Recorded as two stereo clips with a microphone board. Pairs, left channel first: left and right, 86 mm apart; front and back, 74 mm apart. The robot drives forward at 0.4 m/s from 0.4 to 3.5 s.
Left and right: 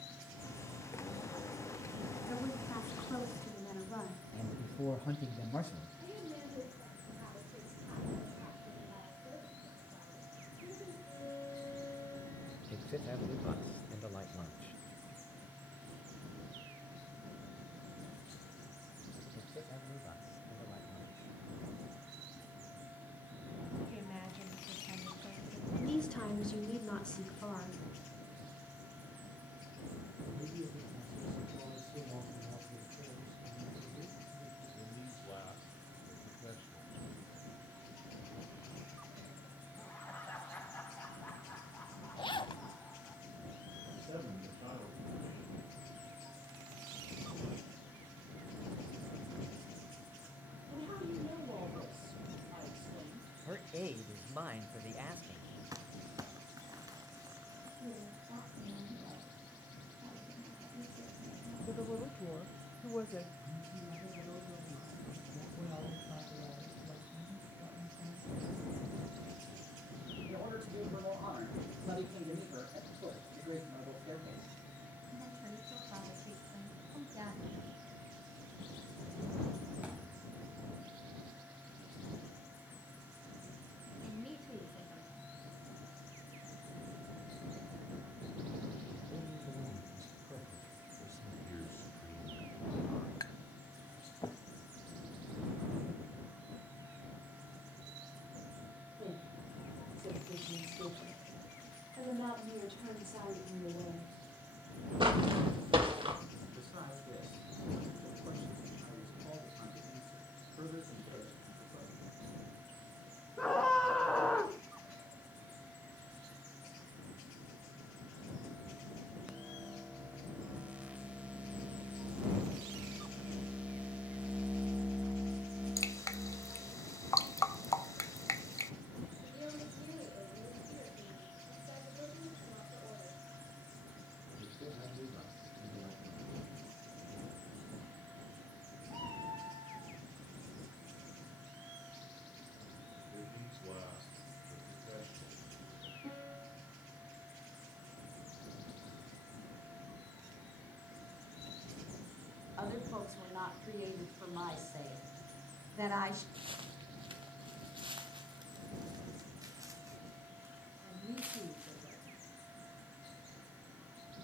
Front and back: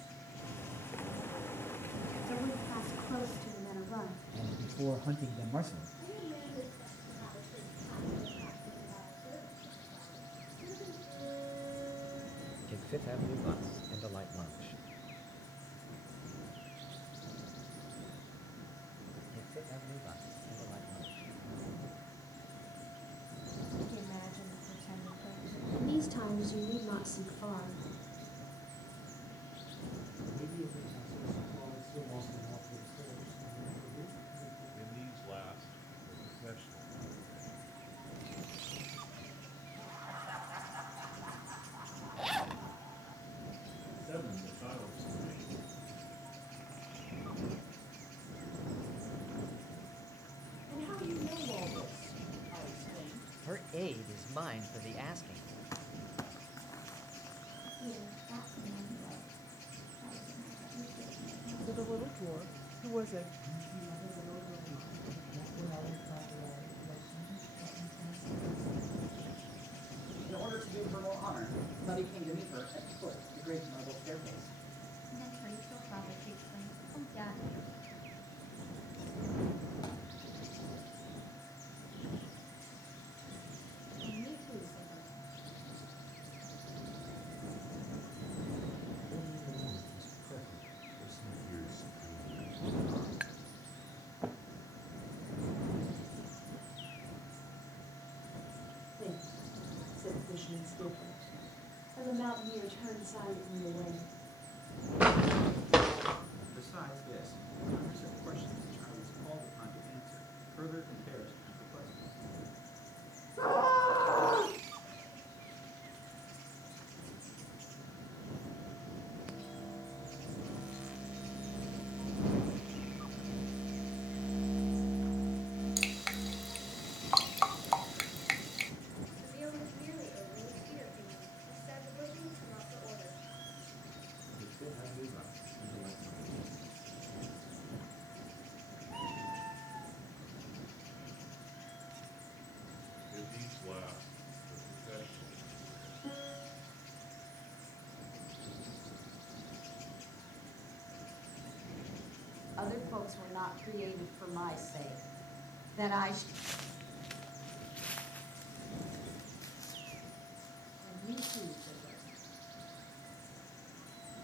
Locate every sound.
2.3 s a woman speaking: 30° left, 4 m; by 4.1 s 35° left, 3.5 m
4.3 s a man speaking: 140° left, 1.4 m
6.0 s a woman speaking: 40° right, 5 m
11.0 s a violin: 145° left, 2 m
12.7 s a man speaking: 45° left, 1.0 m
19.3 s a man speaking: 115° left, 1.3 m
23.9 s a woman speaking: 5° right, 1.5 m
25.8 s a woman speaking: 10° left, 3.5 m
30.2 s a man speaking: 85° right, 6.5 m
34.7 s a man speaking: 100° left, 1.8 m
39.7 s laughter: 145° left, 1.3 m
42.2 s a zipper: 95° left, 0.5 m
43.8 s a man speaking: 105° right, 4.5 m
50.7 s a woman speaking: 100° right, 7 m
53.5 s a man speaking: 115° right, 0.9 m
55.7 s crumpling: 45° right, 1.1 m
57.8 s a woman speaking: 110° right, 5 m
61.7 s a woman speaking: 125° left, 1.0 m
63.4 s a man speaking: 140° right, 3 m
65.5 s a woman speaking: 15° right, 6 m
70.3 s a man speaking: 95° right, 10 m
75.1 s a woman speaking: 55° right, 2 m
79.8 s a thud: 15° right, 3 m
84.0 s a woman speaking: 5° right, 3 m
89.1 s a man speaking: 40° right, 6.5 m
91.4 s a man speaking: 25° left, 4 m
93.2 s tapping: 110° left, 0.8 m
99.0 s a woman speaking: 100° right, 9.5 m
105.0 s footsteps: 110° right, 3.5 m; by 106.2 s 95° right, 3 m
106.5 s a man speaking: 95° right, 4 m
113.4 s a scream: 5° left, 3.5 m
119.3 s a microwave: 140° right, 0.7 m
125.8 s dripping: 90° left, 0.6 m
129.2 s a woman speaking: 110° right, 5.5 m
134.4 s a man speaking: 60° right, 4 m
138.9 s a cat meowing: 95° right, 9 m
143.1 s a man speaking: 110° right, 5.5 m
146.0 s a piano: 60° right, 6.5 m
152.6 s a woman speaking: 140° right, 3 m
156.3 s footsteps: 95° right, 1.9 m; by 161.8 s 15° right, 2.5 m
160.8 s a woman speaking: 40° right, 3.5 m